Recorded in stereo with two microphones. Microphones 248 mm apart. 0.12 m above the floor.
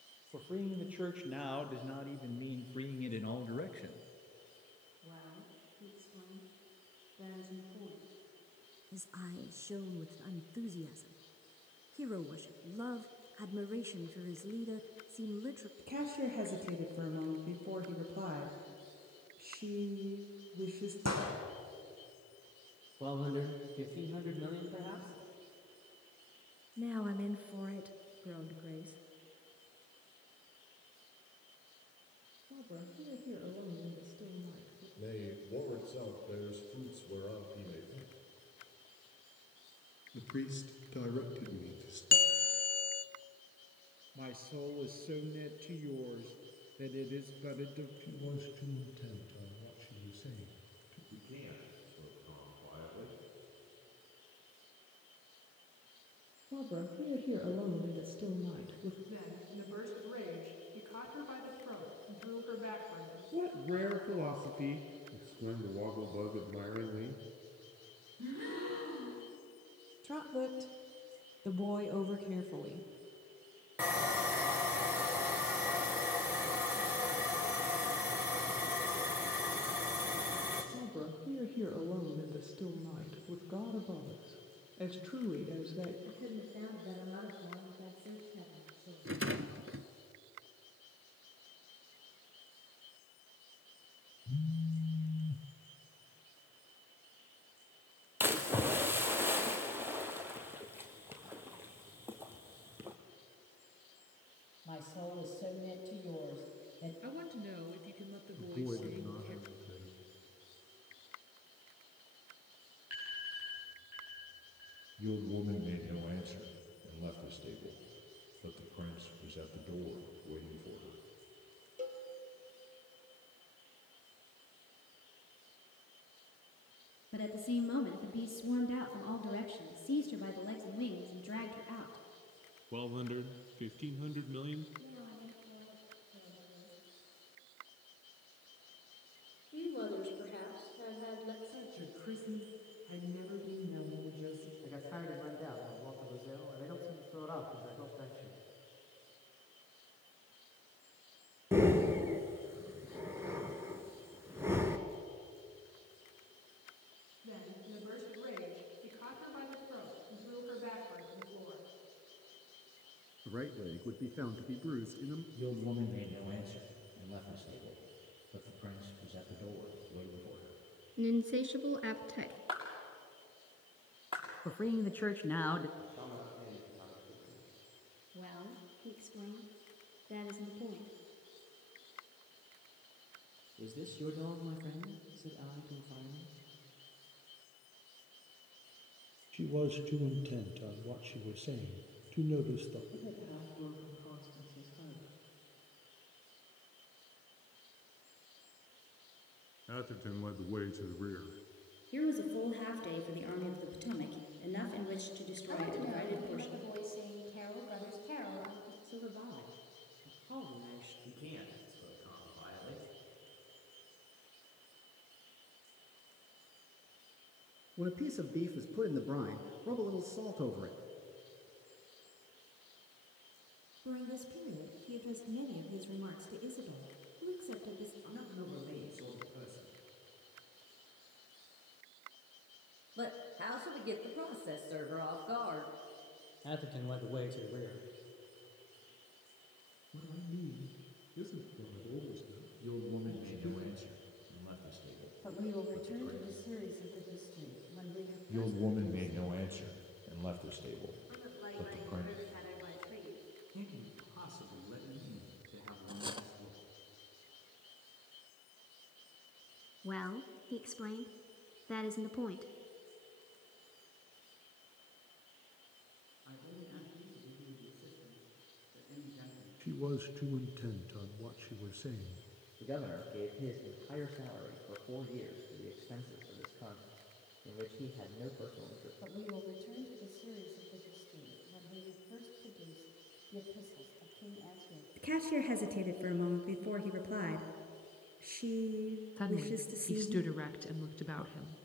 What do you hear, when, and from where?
0.3 s a man speaking: 10° right (ahead or behind), 3 m; by 4.0 s 45° left (ahead or behind), 1.6 m
5.0 s a woman speaking: 20° right (ahead or behind), 6 m
8.9 s a woman speaking: 10° right (ahead or behind), 1.1 m
15.8 s a woman speaking: 35° right (ahead or behind), 3.5 m
21.1 s a gunshot: 80° right, 4 m
23.0 s a man speaking: 20° right (ahead or behind), 5.5 m
26.8 s a woman speaking: 5° right (ahead or behind), 2 m
32.5 s a woman speaking: 30° right (ahead or behind), 4.5 m
35.0 s a man speaking: 30° left (ahead or behind), 3 m
40.1 s a man speaking: 45° left (ahead or behind), 2.5 m
42.1 s a bell: 55° right (ahead or behind), 1.0 m
44.1 s a woman speaking: 35° right (ahead or behind), 1.8 m
48.0 s a man speaking: 50° left (ahead or behind), 2.5 m
51.1 s a man speaking: 60° right (ahead or behind), 4.5 m
56.5 s a woman speaking: 20° right (ahead or behind), 4 m
59.1 s a woman speaking: 80° right, 6.5 m
63.3 s a man speaking: 30° right (ahead or behind), 1.8 m
68.2 s a gasp: 75° right (ahead or behind), 9 m
70.0 s a woman speaking: centre (ahead or behind), 3 m
73.8 s sawing: 5° right (ahead or behind), 4 m
80.7 s a woman speaking: 5° right (ahead or behind), 3.5 m
86.0 s a woman speaking: 35° right (ahead or behind), 3.5 m
89.0 s a rattle: 50° right (ahead or behind), 0.9 m
94.3 s a phone buzzing: 40° left (ahead or behind), 0.6 m
98.2 s a splash: 5° right (ahead or behind), 2 m
104.7 s a woman speaking: 20° left (ahead or behind), 4 m
107.0 s a woman speaking: 35° right (ahead or behind), 2 m
108.4 s a man speaking: 5° left (ahead or behind), 6.5 m
112.9 s an alarm: 70° right (ahead or behind), 8.5 m
115.0 s a man speaking: 40° right (ahead or behind), 4 m
121.8 s a cowbell: 30° right (ahead or behind), 3 m
127.1 s a woman speaking: 55° left (ahead or behind), 2.5 m
132.7 s a man speaking: 25° right (ahead or behind), 1.1 m
134.8 s a woman speaking: 40° right (ahead or behind), 8 m
139.5 s a woman speaking: 40° left (ahead or behind), 4 m
141.4 s a woman speaking: 75° right (ahead or behind), 9.5 m
144.6 s a man speaking: 5° left (ahead or behind), 6 m
151.5 s breathing: 10° right (ahead or behind), 1.4 m
157.2 s a woman speaking: 70° right (ahead or behind), 7.5 m
163.2 s a man speaking: 10° right (ahead or behind), 1.6 m
165.3 s a man speaking: 35° right (ahead or behind), 5 m
171.0 s a woman speaking: 50° right (ahead or behind), 1.6 m
172.5 s a clap: 20° right (ahead or behind), 7 m
174.4 s a man speaking: 5° left (ahead or behind), 1.1 m
175.8 s a man speaking: 20° right (ahead or behind), 5.5 m
178.1 s a woman speaking: 30° right (ahead or behind), 3.5 m
183.6 s a man speaking: 30° right (ahead or behind), 3.5 m
189.3 s a man speaking: 25° right (ahead or behind), 2 m
192.9 s a woman speaking: 30° left (ahead or behind), 4 m
199.7 s a man speaking: 10° left (ahead or behind), 1.3 m
201.9 s a woman speaking: 40° left (ahead or behind), 3.5 m
205.5 s a woman speaking: 35° left (ahead or behind), 5.5 m
208.8 s a woman speaking: 40° right (ahead or behind), 3.5 m
211.0 s a man speaking: 55° right (ahead or behind), 8 m
217.8 s a man speaking: 10° right (ahead or behind), 1.8 m
223.8 s a woman speaking: 60° right (ahead or behind), 3 m
228.0 s a man speaking: 40° right (ahead or behind), 7 m
233.0 s a woman speaking: 40° right (ahead or behind), 3.5 m
236.4 s a man speaking: 20° left (ahead or behind), 3.5 m
239.9 s a man speaking: 50° left (ahead or behind), 3.5 m
242.6 s a man speaking: 70° right (ahead or behind), 4.5 m
245.2 s a woman speaking: 10° left (ahead or behind), 6 m
248.3 s a man speaking: 10° right (ahead or behind), 3.5 m
251.1 s a woman speaking: 65° right (ahead or behind), 7.5 m
253.5 s a man speaking: 75° right (ahead or behind), 5.5 m
255.9 s cutlery clinking: 20° right (ahead or behind), 0.6 m
259.8 s a woman speaking: 5° left (ahead or behind), 1.4 m
266.2 s a man speaking: 55° right (ahead or behind), 7 m
269.6 s a man speaking: 10° right (ahead or behind), 1.4 m
272.6 s a man speaking: centre (ahead or behind), 2.5 m
279.0 s a woman speaking: 15° left (ahead or behind), 5 m
285.0 s a woman speaking: 35° right (ahead or behind), 2.5 m
289.2 s a woman speaking: 5° left (ahead or behind), 1.3 m